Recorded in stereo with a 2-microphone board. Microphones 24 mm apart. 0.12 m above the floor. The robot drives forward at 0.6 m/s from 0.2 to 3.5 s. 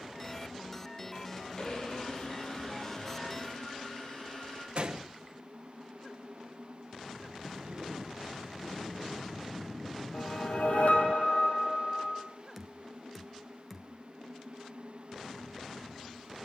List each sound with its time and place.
1.6 s a blender: 40° left (ahead or behind), 4.5 m; by 4.7 s 30° left (ahead or behind), 5.5 m
4.8 s a gunshot: 50° right (ahead or behind), 1.5 m
7.4 s a sliding door: 5° right (ahead or behind), 1.0 m
10.1 s a whoosh: 75° left (ahead or behind), 3.5 m
12.6 s knocking: centre (ahead or behind), 1.2 m